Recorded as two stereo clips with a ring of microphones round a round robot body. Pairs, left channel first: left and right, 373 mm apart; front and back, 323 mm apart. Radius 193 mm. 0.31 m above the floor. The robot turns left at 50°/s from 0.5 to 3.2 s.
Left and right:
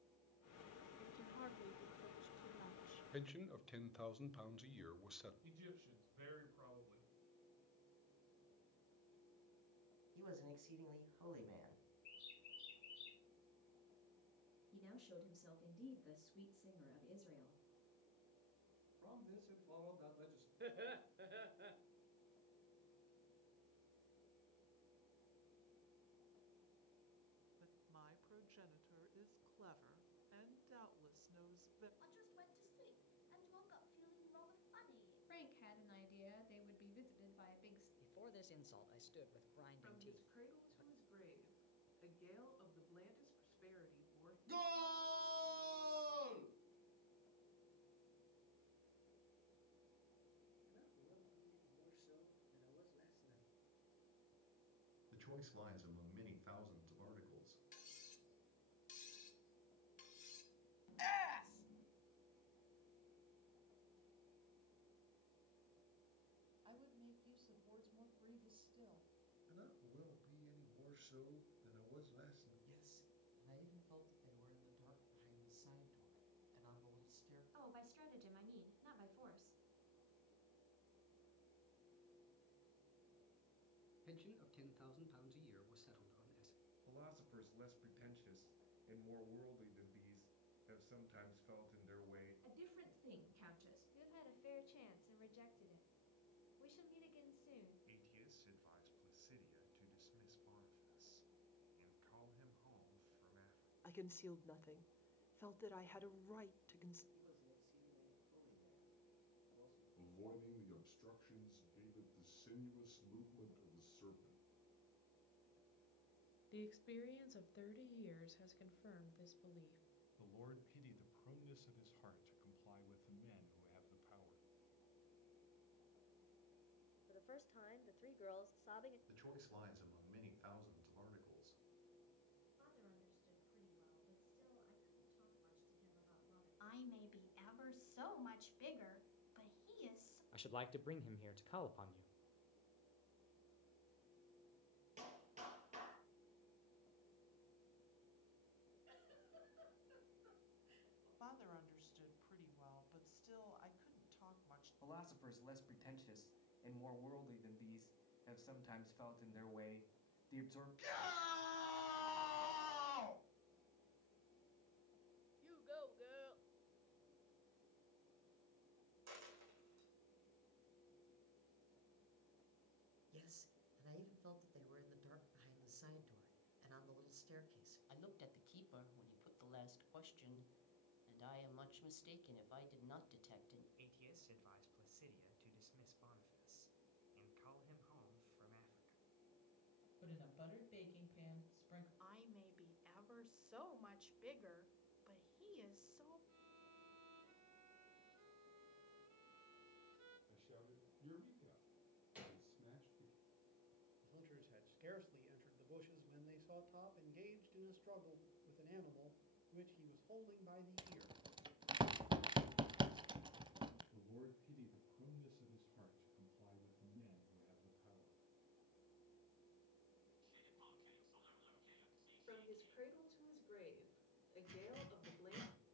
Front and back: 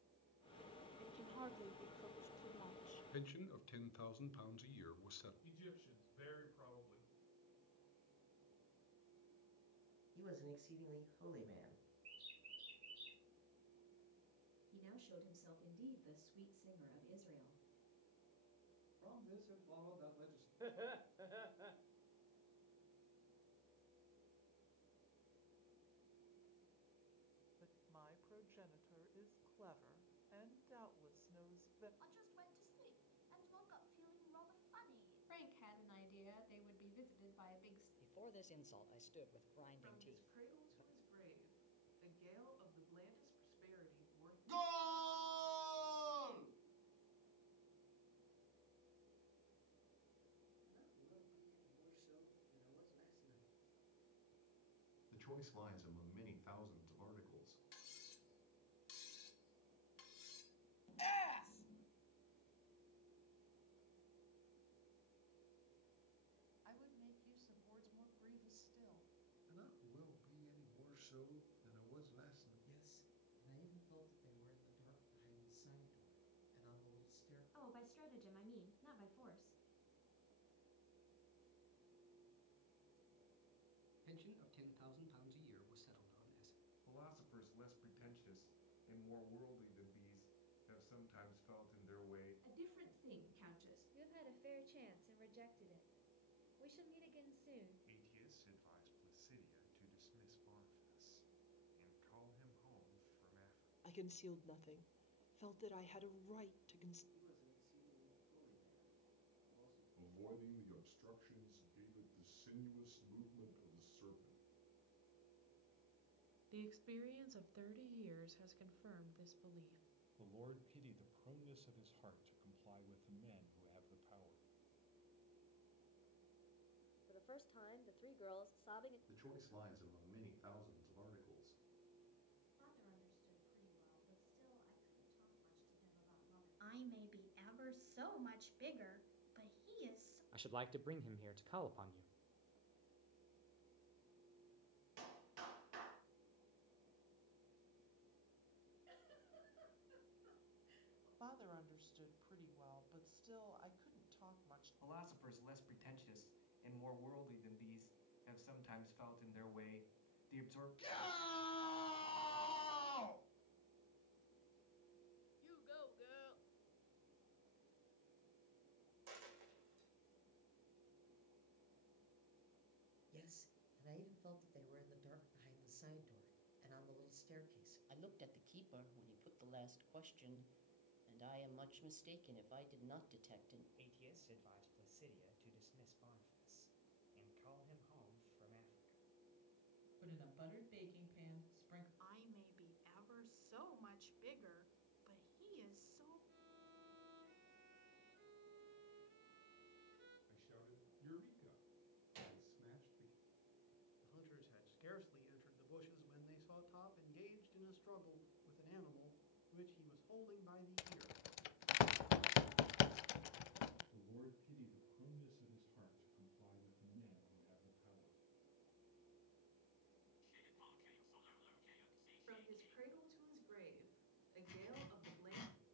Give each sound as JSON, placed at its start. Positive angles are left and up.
{"t": 1.0, "sound": "a woman speaking", "azimuth_deg": 140, "distance_m": 1.1}
{"t": 3.1, "sound": "a man speaking", "azimuth_deg": 5, "distance_m": 1.4}
{"t": 5.4, "sound": "a man speaking", "azimuth_deg": -45, "distance_m": 4.5}
{"t": 10.2, "sound": "a man speaking", "azimuth_deg": -120, "distance_m": 3.0}
{"t": 12.1, "sound": "a bird", "azimuth_deg": 135, "distance_m": 4.5}
{"t": 14.7, "sound": "a woman speaking", "azimuth_deg": 175, "distance_m": 6.0}
{"t": 19.0, "sound": "a man speaking", "azimuth_deg": -135, "distance_m": 6.5}
{"t": 20.6, "sound": "laughter", "azimuth_deg": -110, "distance_m": 1.4}
{"t": 27.6, "sound": "a woman speaking", "azimuth_deg": -100, "distance_m": 1.0}
{"t": 32.0, "sound": "a woman speaking", "azimuth_deg": 150, "distance_m": 3.0}
{"t": 35.3, "sound": "a woman speaking", "azimuth_deg": 25, "distance_m": 3.0}
{"t": 38.0, "sound": "a man speaking", "azimuth_deg": 55, "distance_m": 1.1}
{"t": 39.8, "sound": "a woman speaking", "azimuth_deg": 175, "distance_m": 5.5}
{"t": 44.5, "sound": "a shout", "azimuth_deg": -155, "distance_m": 3.0}
{"t": 50.7, "sound": "a man speaking", "azimuth_deg": 155, "distance_m": 5.5}
{"t": 55.1, "sound": "a man speaking", "azimuth_deg": -35, "distance_m": 3.5}
{"t": 57.7, "sound": "cutlery clinking", "azimuth_deg": 20, "distance_m": 3.0}
{"t": 60.9, "sound": "a shout", "azimuth_deg": 70, "distance_m": 2.5}
{"t": 66.7, "sound": "a woman speaking", "azimuth_deg": -165, "distance_m": 2.5}
{"t": 69.5, "sound": "a man speaking", "azimuth_deg": -145, "distance_m": 2.5}
{"t": 72.7, "sound": "a man speaking", "azimuth_deg": -60, "distance_m": 3.5}
{"t": 77.5, "sound": "a woman speaking", "azimuth_deg": -90, "distance_m": 3.5}
{"t": 84.0, "sound": "a man speaking", "azimuth_deg": 180, "distance_m": 3.0}
{"t": 86.9, "sound": "a man speaking", "azimuth_deg": -35, "distance_m": 1.9}
{"t": 92.4, "sound": "a woman speaking", "azimuth_deg": -135, "distance_m": 6.0}
{"t": 93.9, "sound": "a woman speaking", "azimuth_deg": 125, "distance_m": 1.6}
{"t": 97.9, "sound": "a man speaking", "azimuth_deg": -135, "distance_m": 2.0}
{"t": 103.8, "sound": "a woman speaking", "azimuth_deg": 15, "distance_m": 0.9}
{"t": 107.1, "sound": "a man speaking", "azimuth_deg": -130, "distance_m": 6.5}
{"t": 110.0, "sound": "a man speaking", "azimuth_deg": 170, "distance_m": 5.5}
{"t": 116.5, "sound": "a woman speaking", "azimuth_deg": 145, "distance_m": 1.5}
{"t": 120.2, "sound": "a man speaking", "azimuth_deg": 110, "distance_m": 1.9}
{"t": 127.1, "sound": "a woman speaking", "azimuth_deg": 50, "distance_m": 0.9}
{"t": 129.1, "sound": "a man speaking", "azimuth_deg": -100, "distance_m": 4.0}
{"t": 132.6, "sound": "a woman speaking", "azimuth_deg": -175, "distance_m": 6.0}
{"t": 136.6, "sound": "a woman speaking", "azimuth_deg": 125, "distance_m": 3.0}
{"t": 140.3, "sound": "a man speaking", "azimuth_deg": 135, "distance_m": 0.8}
{"t": 145.0, "sound": "a clap", "azimuth_deg": -160, "distance_m": 5.5}
{"t": 148.9, "sound": "a giggle", "azimuth_deg": -140, "distance_m": 5.5}
{"t": 151.2, "sound": "a woman speaking", "azimuth_deg": 105, "distance_m": 2.0}
{"t": 154.8, "sound": "a man speaking", "azimuth_deg": 10, "distance_m": 3.0}
{"t": 160.8, "sound": "a scream", "azimuth_deg": 75, "distance_m": 3.0}
{"t": 165.4, "sound": "a child speaking", "azimuth_deg": -5, "distance_m": 0.7}
{"t": 169.1, "sound": "a dropped coin", "azimuth_deg": -140, "distance_m": 5.0}
{"t": 173.1, "sound": "a man speaking", "azimuth_deg": -125, "distance_m": 2.0}
{"t": 177.9, "sound": "a woman speaking", "azimuth_deg": 115, "distance_m": 2.0}
{"t": 183.8, "sound": "a man speaking", "azimuth_deg": -115, "distance_m": 1.9}
{"t": 190.0, "sound": "a woman speaking", "azimuth_deg": 165, "distance_m": 7.0}
{"t": 192.0, "sound": "a woman speaking", "azimuth_deg": -175, "distance_m": 1.4}
{"t": 196.3, "sound": "a violin", "azimuth_deg": -125, "distance_m": 2.0}
{"t": 200.3, "sound": "a man speaking", "azimuth_deg": -165, "distance_m": 5.0}
{"t": 202.2, "sound": "a gunshot", "azimuth_deg": -175, "distance_m": 5.5}
{"t": 204.0, "sound": "a man speaking", "azimuth_deg": -30, "distance_m": 1.8}
{"t": 210.8, "sound": "a rattle", "azimuth_deg": -10, "distance_m": 0.5}
{"t": 213.9, "sound": "a man speaking", "azimuth_deg": -150, "distance_m": 5.0}
{"t": 220.2, "sound": "whispering", "azimuth_deg": -15, "distance_m": 3.0}
{"t": 222.3, "sound": "a woman speaking", "azimuth_deg": 165, "distance_m": 7.0}
{"t": 224.4, "sound": "a zipper", "azimuth_deg": -35, "distance_m": 4.0}